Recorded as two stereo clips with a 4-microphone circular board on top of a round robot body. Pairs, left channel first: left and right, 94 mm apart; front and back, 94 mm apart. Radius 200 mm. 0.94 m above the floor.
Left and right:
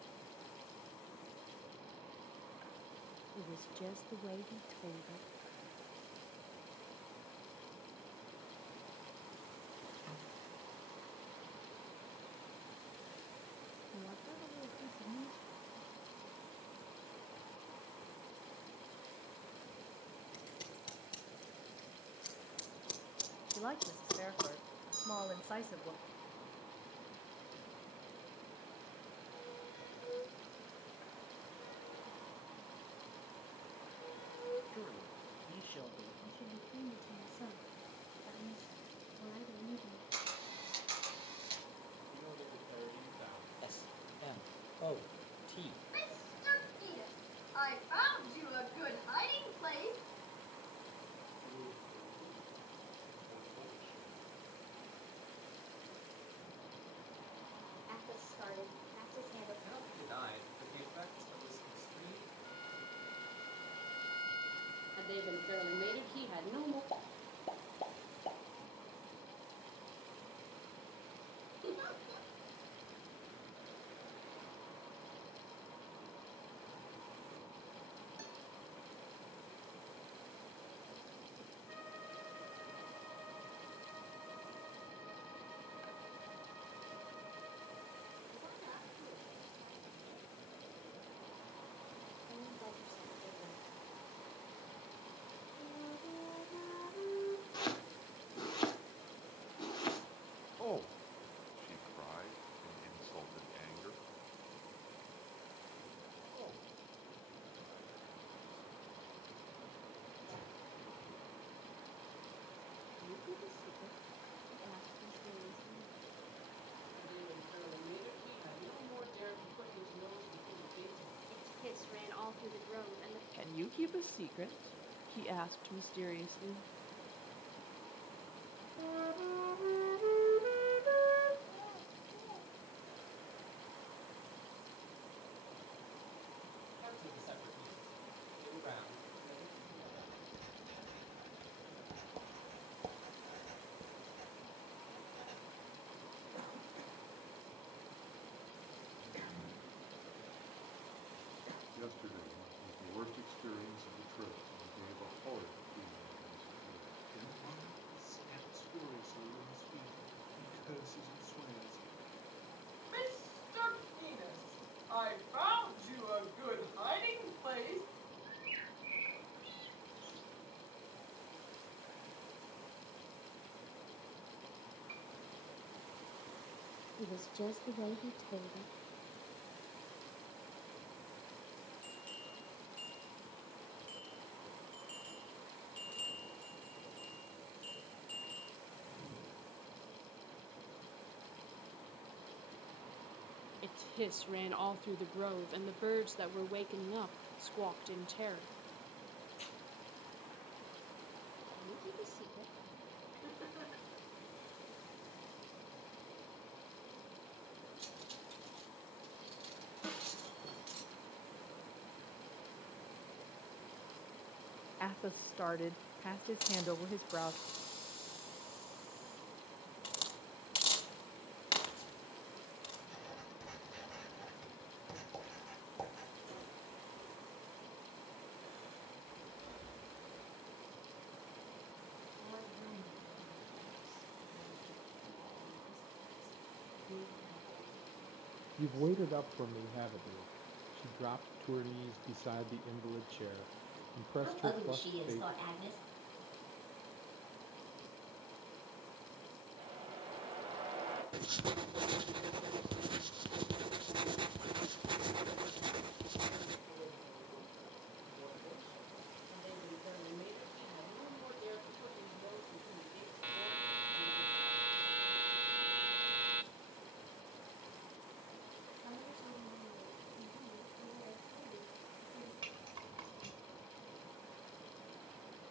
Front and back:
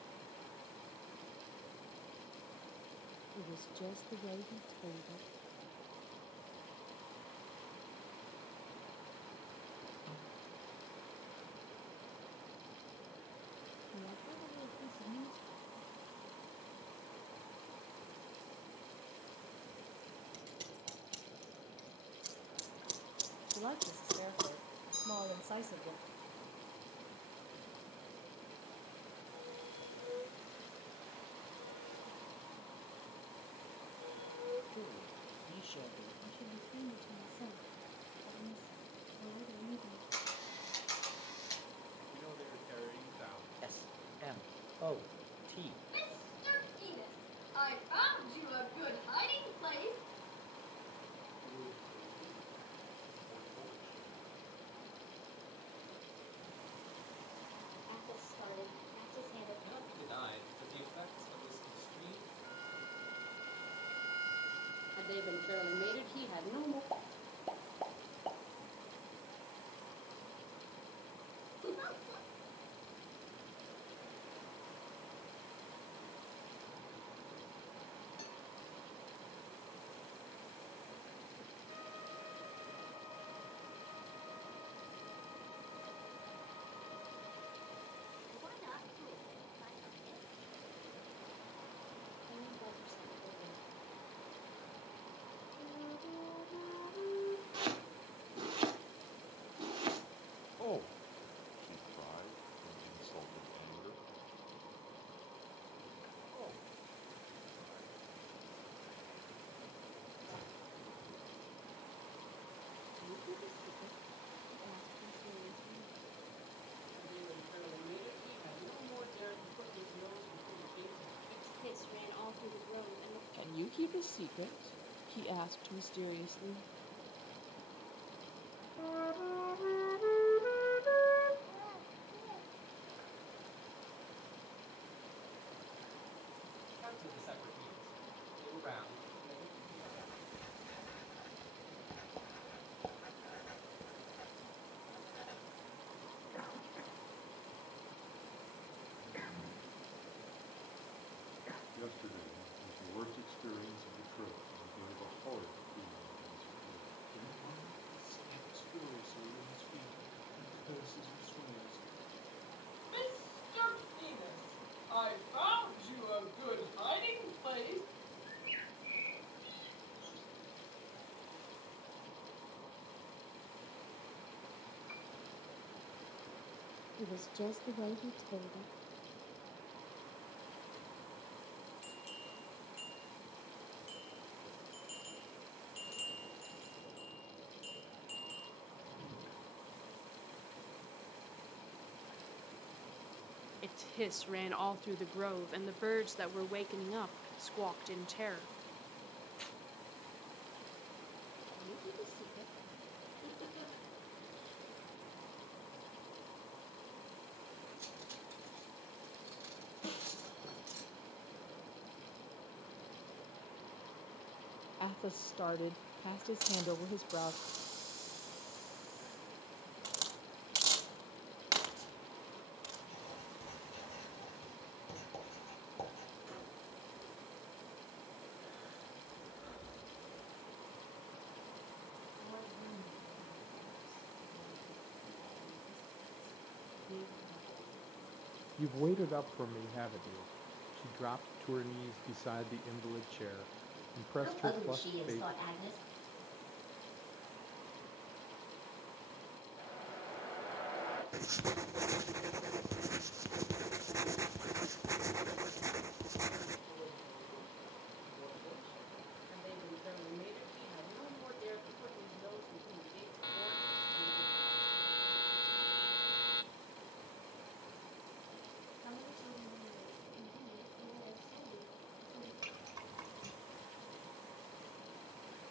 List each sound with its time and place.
3.4 s a woman speaking: 15° left, 0.8 m
10.1 s a snare drum: 20° right, 2.5 m
13.9 s a woman speaking: 10° left, 1.3 m
20.3 s scissors: 135° left, 1.8 m
23.6 s a woman speaking: 170° left, 1.7 m
24.9 s a bell: 45° right, 2.5 m
29.3 s a squeak: 45° left, 1.2 m
34.7 s a man speaking: 20° left, 1.3 m
36.2 s a woman speaking: 30° left, 2.5 m
40.1 s a camera shutter: 55° right, 4 m
42.1 s a man speaking: 85° right, 3 m
43.6 s a man speaking: 110° left, 1.8 m
45.9 s a shout: 30° left, 5.5 m
51.4 s a man speaking: 65° right, 7.5 m
57.9 s a woman speaking: 25° right, 5 m
59.6 s a man speaking: 30° right, 6 m
62.4 s a violin: 125° left, 1.8 m
65.0 s a woman speaking: 45° right, 3 m
66.9 s a pop: 85° left, 1.9 m
71.6 s a giggle: 65° right, 3 m
78.2 s a guitar: 25° right, 3.5 m
81.7 s a violin: 15° right, 4.5 m
88.3 s a woman speaking: 90° right, 7 m
92.3 s a woman speaking: 15° left, 4 m
95.6 s a flute: 35° left, 1.7 m
97.5 s chopping: 135° left, 0.8 m
100.6 s a man speaking: 15° left, 1.5 m
106.3 s a man speaking: 115° right, 3.5 m
110.3 s breathing: 60° right, 8 m
112.9 s a woman speaking: 150° right, 1.5 m
116.9 s a woman speaking: 45° right, 8 m
121.3 s a woman speaking: 10° right, 2.5 m
123.3 s a woman speaking: 15° left, 1.0 m
128.8 s a flute: 70° right, 0.5 m
131.4 s a child speaking: 90° left, 2.5 m
136.7 s a man speaking: 100° right, 6 m
139.8 s writing: 75° right, 0.7 m
146.3 s a cough: 75° right, 1.6 m
151.8 s a man speaking: 45° right, 2.5 m
157.1 s a man speaking: 30° left, 3 m
162.9 s a shout: 30° right, 5 m
168.2 s a bird: 50° right, 8.5 m
174.9 s a piano: 100° right, 3.5 m
177.0 s a woman speaking: 45° left, 1.0 m
181.8 s a bell: 15° left, 4 m
188.8 s a whoosh: 175° right, 1.0 m
193.6 s a woman speaking: 90° right, 0.8 m
199.3 s tearing paper: 85° left, 0.8 m
201.5 s a woman speaking: 40° right, 1.5 m
203.1 s laughter: 20° right, 3.5 m
207.8 s cutlery clinking: 115° right, 2 m
209.8 s a snare drum: 15° left, 3 m
214.8 s a woman speaking: 15° left, 0.8 m
216.4 s a hiss: 125° left, 2.5 m
222.9 s writing: 5° right, 4.5 m
226.3 s breathing: 95° right, 7 m
232.2 s a woman speaking: 40° right, 7 m
238.6 s a man speaking: 85° right, 0.6 m
244.2 s a woman speaking: 60° right, 7 m
249.6 s a whoosh: 60° right, 5 m
251.1 s writing: 120° right, 0.9 m
256.7 s a man speaking: 40° right, 4 m
259.3 s a woman speaking: 80° right, 6.5 m
263.2 s a buzzer: 25° right, 0.8 m
268.8 s a woman speaking: 55° right, 9 m
272.4 s a rattle: 125° right, 3 m